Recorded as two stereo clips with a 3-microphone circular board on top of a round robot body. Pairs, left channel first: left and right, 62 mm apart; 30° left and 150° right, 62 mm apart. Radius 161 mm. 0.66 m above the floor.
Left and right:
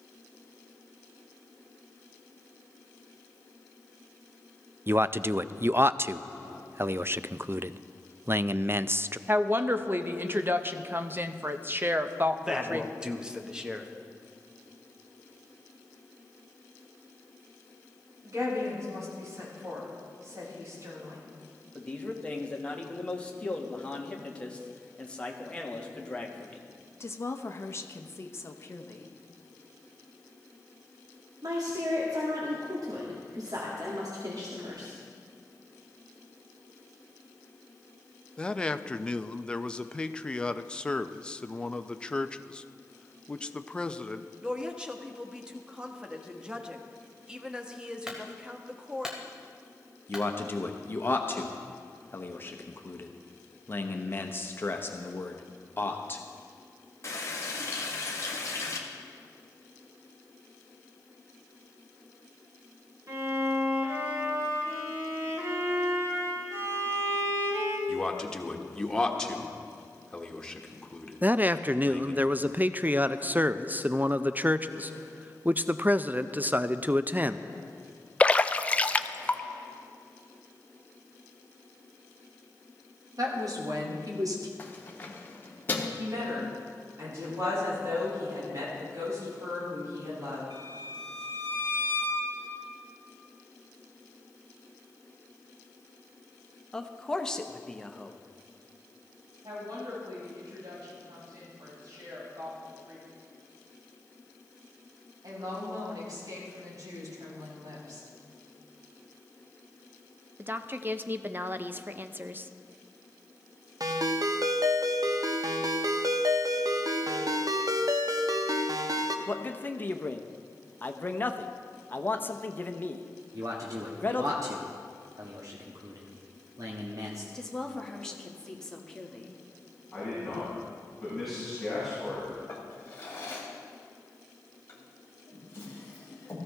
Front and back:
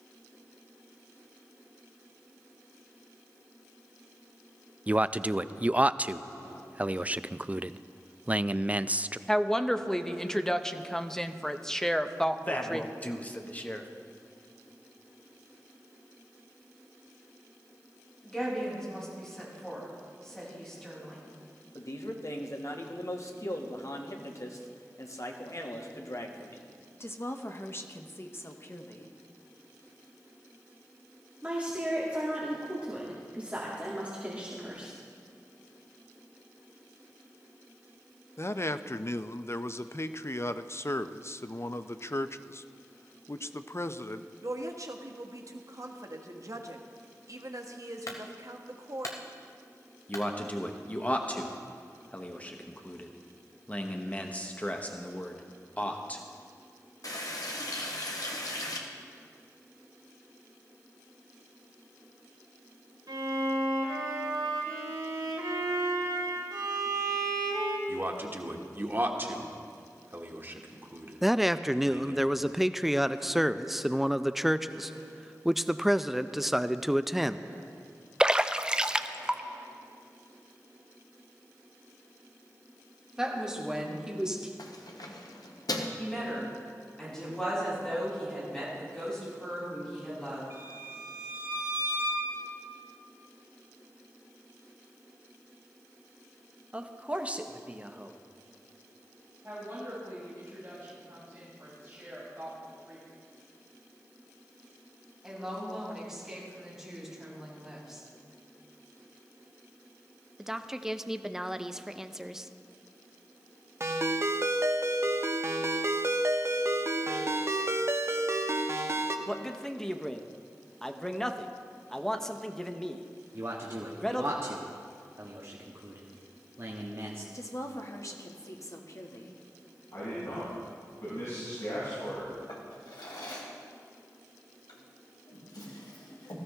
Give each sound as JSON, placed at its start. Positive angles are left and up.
{"t": 4.9, "sound": "a man speaking", "azimuth_deg": -95, "distance_m": 0.5}
{"t": 9.3, "sound": "a woman speaking", "azimuth_deg": -50, "distance_m": 0.8}
{"t": 12.4, "sound": "a man speaking", "azimuth_deg": -20, "distance_m": 1.4}
{"t": 18.2, "sound": "a woman speaking", "azimuth_deg": -50, "distance_m": 6.0}
{"t": 21.8, "sound": "a man speaking", "azimuth_deg": 20, "distance_m": 1.7}
{"t": 27.0, "sound": "a woman speaking", "azimuth_deg": 60, "distance_m": 1.1}
{"t": 31.4, "sound": "a woman speaking", "azimuth_deg": -80, "distance_m": 2.0}
{"t": 38.4, "sound": "a man speaking", "azimuth_deg": 25, "distance_m": 0.6}
{"t": 44.4, "sound": "a woman speaking", "azimuth_deg": -165, "distance_m": 1.5}
{"t": 48.1, "sound": "a clunk", "azimuth_deg": -5, "distance_m": 0.8}
{"t": 50.1, "sound": "a man speaking", "azimuth_deg": 80, "distance_m": 1.2}
{"t": 57.0, "sound": "a running tap", "azimuth_deg": 50, "distance_m": 1.6}
{"t": 63.1, "sound": "a violin", "azimuth_deg": -130, "distance_m": 1.6}
{"t": 67.9, "sound": "a man speaking", "azimuth_deg": 170, "distance_m": 1.5}
{"t": 71.2, "sound": "a man speaking", "azimuth_deg": -65, "distance_m": 0.5}
{"t": 78.2, "sound": "a splash", "azimuth_deg": 145, "distance_m": 0.7}
{"t": 83.2, "sound": "a woman speaking", "azimuth_deg": -70, "distance_m": 2.5}
{"t": 84.6, "sound": "keys jangling", "azimuth_deg": 30, "distance_m": 1.2}
{"t": 86.0, "sound": "a woman speaking", "azimuth_deg": -50, "distance_m": 6.5}
{"t": 90.5, "sound": "a violin", "azimuth_deg": -100, "distance_m": 4.5}
{"t": 96.7, "sound": "a man speaking", "azimuth_deg": 160, "distance_m": 1.2}
{"t": 99.4, "sound": "a woman speaking", "azimuth_deg": -80, "distance_m": 5.0}
{"t": 105.2, "sound": "a woman speaking", "azimuth_deg": -65, "distance_m": 5.0}
{"t": 110.4, "sound": "a woman speaking", "azimuth_deg": -75, "distance_m": 0.8}
{"t": 113.8, "sound": "a ringtone", "azimuth_deg": -105, "distance_m": 1.0}
{"t": 119.3, "sound": "a man speaking", "azimuth_deg": 105, "distance_m": 1.0}
{"t": 123.3, "sound": "a man speaking", "azimuth_deg": -110, "distance_m": 1.6}
{"t": 127.3, "sound": "a woman speaking", "azimuth_deg": 15, "distance_m": 1.7}
{"t": 129.9, "sound": "a man speaking", "azimuth_deg": 0, "distance_m": 5.0}
{"t": 132.5, "sound": "a drawer", "azimuth_deg": 35, "distance_m": 2.5}